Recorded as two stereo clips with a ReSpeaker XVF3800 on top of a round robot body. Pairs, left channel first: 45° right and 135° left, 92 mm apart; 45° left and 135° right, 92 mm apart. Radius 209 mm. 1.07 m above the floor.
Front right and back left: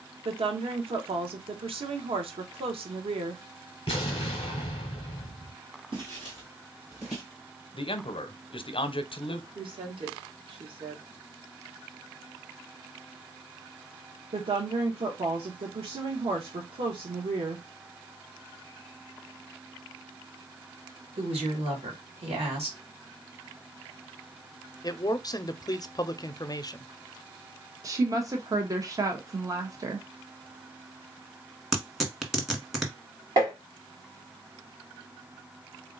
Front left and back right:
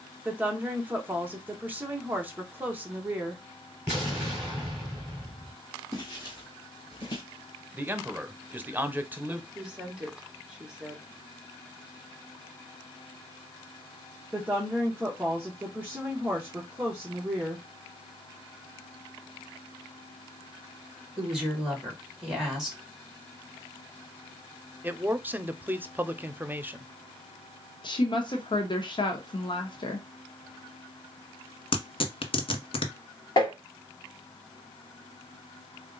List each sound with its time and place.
0.2 s a woman speaking: 150° left, 1.1 m
3.9 s an explosion: 60° right, 0.9 m
5.9 s footsteps: 100° left, 1.5 m; by 7.2 s 10° left, 1.0 m
7.7 s a man speaking: 65° right, 0.7 m
9.6 s a woman speaking: 145° left, 1.9 m
14.3 s a woman speaking: 150° left, 1.0 m
21.2 s a woman speaking: 140° left, 2.5 m
24.8 s a man speaking: 75° right, 0.7 m
27.8 s a woman speaking: 80° left, 0.8 m
31.7 s tearing paper: 45° left, 1.3 m
33.4 s tapping: 90° left, 1.0 m